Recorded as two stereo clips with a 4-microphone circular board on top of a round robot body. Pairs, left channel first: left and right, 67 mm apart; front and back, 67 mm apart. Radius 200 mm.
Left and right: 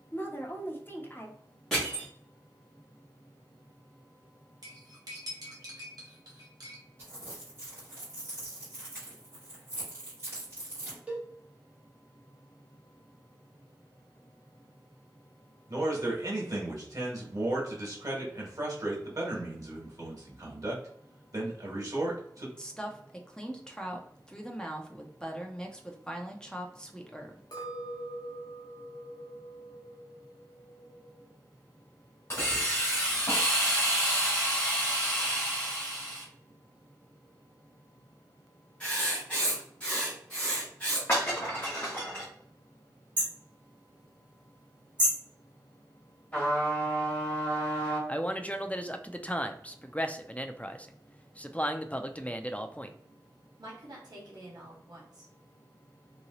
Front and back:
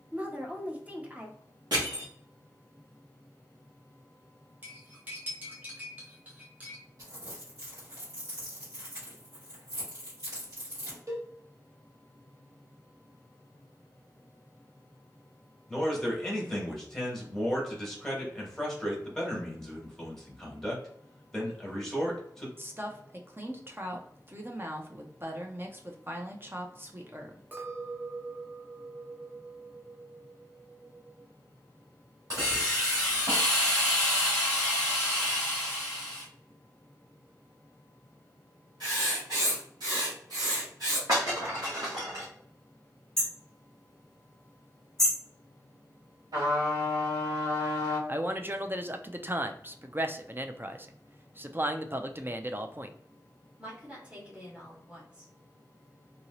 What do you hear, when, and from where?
0.1 s a woman speaking: 125° left, 1.0 m
1.7 s crushing: 175° left, 1.3 m
4.6 s cutlery clinking: 115° right, 1.0 m
7.0 s crumpling: 140° right, 1.9 m
11.1 s a cowbell: 160° right, 1.2 m
15.7 s a man speaking: 80° right, 1.6 m
22.6 s a woman speaking: 160° left, 0.8 m
27.5 s a clink: 120° left, 0.5 m
32.3 s a hiss: 145° left, 1.4 m
38.8 s writing: 165° left, 1.4 m
41.1 s breaking glass: 150° left, 0.6 m
43.2 s hammering: 85° right, 1.4 m
46.3 s a trumpet: 165° left, 1.8 m
48.1 s a man speaking: 150° left, 0.6 m
53.6 s a woman speaking: 105° right, 1.4 m